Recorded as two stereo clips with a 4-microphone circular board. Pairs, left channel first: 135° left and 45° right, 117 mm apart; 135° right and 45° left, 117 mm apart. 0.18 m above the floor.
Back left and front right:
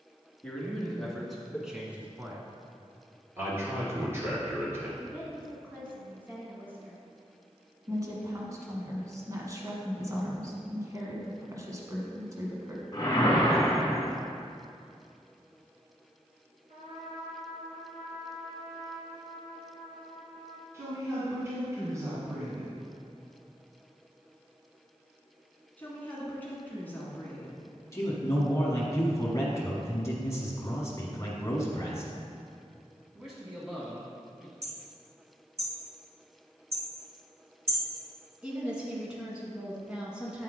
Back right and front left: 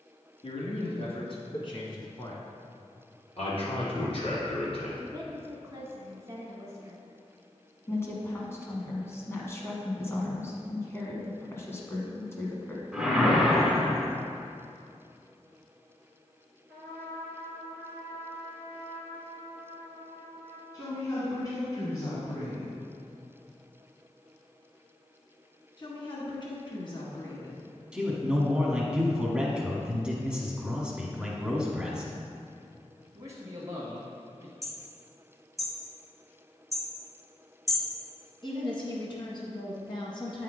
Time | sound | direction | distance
0.4 | a man speaking | 145° right | 1.8 m
3.4 | a man speaking | 110° right | 2.5 m
5.0 | a woman speaking | 10° left | 1.7 m
7.9 | a woman speaking | 80° right | 1.4 m
12.9 | a whoosh | 125° left | 1.4 m
16.7 | a trumpet | 55° right | 2.5 m
20.7 | a woman speaking | 100° right | 1.9 m
25.8 | a woman speaking | 155° right | 2 m
27.9 | a man speaking | 120° left | 1.1 m
33.1 | a man speaking | 40° left | 1.2 m
34.6 | hammering | 45° right | 1.2 m
38.4 | a woman speaking | 125° right | 1.7 m